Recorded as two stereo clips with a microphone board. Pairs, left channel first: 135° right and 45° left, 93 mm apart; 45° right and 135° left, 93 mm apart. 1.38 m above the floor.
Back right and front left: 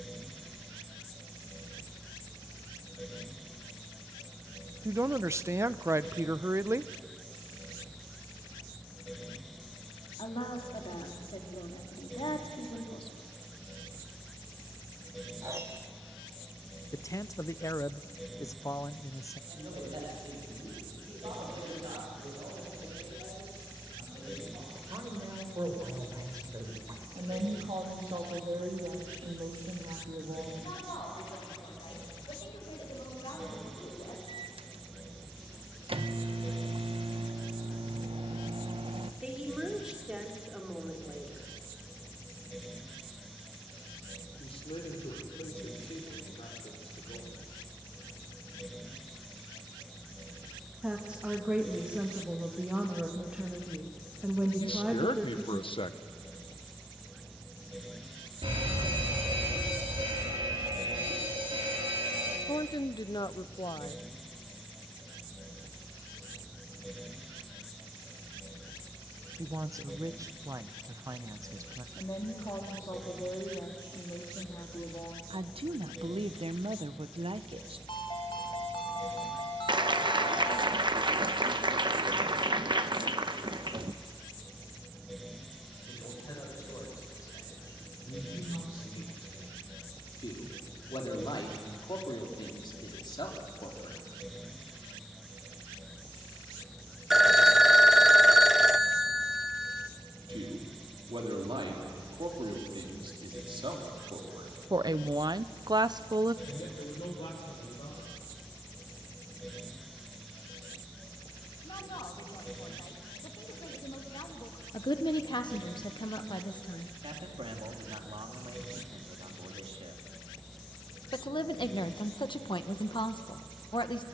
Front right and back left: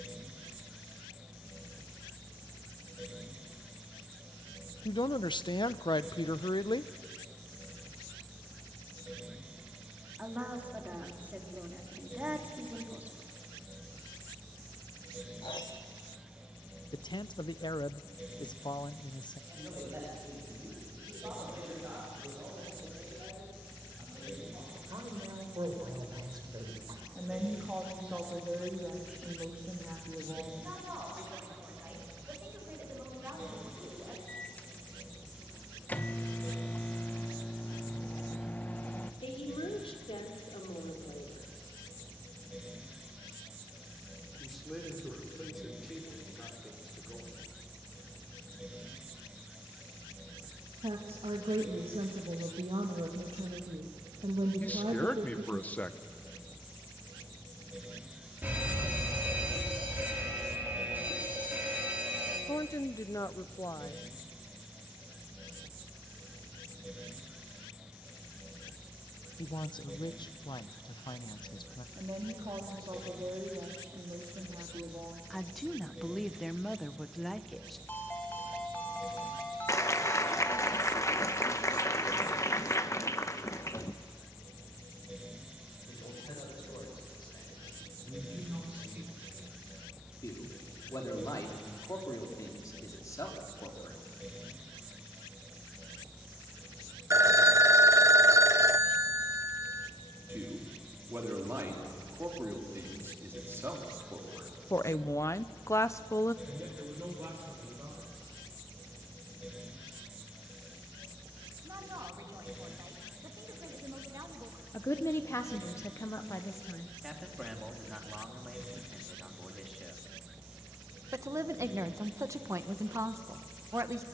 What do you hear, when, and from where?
4.8 s a man speaking: 15° right, 0.5 m
10.2 s a woman speaking: 155° right, 3 m
15.4 s a piano: 15° right, 1.9 m
16.9 s a man speaking: 80° right, 0.5 m
19.5 s a man speaking: 70° left, 7.5 m
24.8 s a man speaking: 90° left, 4.5 m
27.1 s a woman speaking: 55° left, 2.5 m
30.6 s a woman speaking: 155° right, 6 m
34.3 s a microwave: 25° left, 0.9 m
39.2 s a woman speaking: 40° right, 3.5 m
44.4 s a man speaking: 135° right, 4 m
50.8 s a woman speaking: 120° left, 1.6 m
54.6 s a man speaking: 120° right, 1.1 m
58.4 s a fire alarm: 65° left, 5 m
62.5 s a woman speaking: 100° right, 0.5 m
69.4 s a woman speaking: 10° right, 0.9 m
72.0 s a woman speaking: 175° left, 2.5 m
75.3 s a woman speaking: 45° left, 1.0 m
77.9 s a ringtone: 115° right, 3 m
79.7 s a clap: 10° left, 0.9 m
85.9 s a man speaking: 85° right, 7.5 m
88.0 s a man speaking: 155° right, 3.5 m
90.2 s a man speaking: 100° right, 3 m
97.1 s a phone ringing: 130° left, 0.6 m
100.3 s a man speaking: 70° left, 4 m
104.7 s a woman speaking: 10° left, 0.7 m
106.5 s a man speaking: 160° right, 4 m
111.6 s a woman speaking: 170° right, 2.5 m
114.7 s a woman speaking: 100° right, 1.0 m
117.0 s a man speaking: 50° left, 2.5 m
121.1 s a woman speaking: 165° right, 1.3 m